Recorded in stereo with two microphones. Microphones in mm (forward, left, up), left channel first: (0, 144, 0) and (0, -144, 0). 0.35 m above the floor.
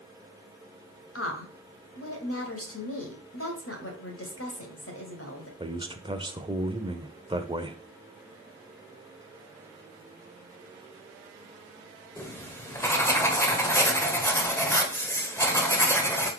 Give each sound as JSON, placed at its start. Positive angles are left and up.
{"t": 1.1, "sound": "a woman speaking", "side_deg": 50, "distance_m": 2.0}
{"t": 5.6, "sound": "a man speaking", "side_deg": -15, "distance_m": 0.8}
{"t": 12.2, "sound": "writing", "side_deg": 10, "distance_m": 1.4}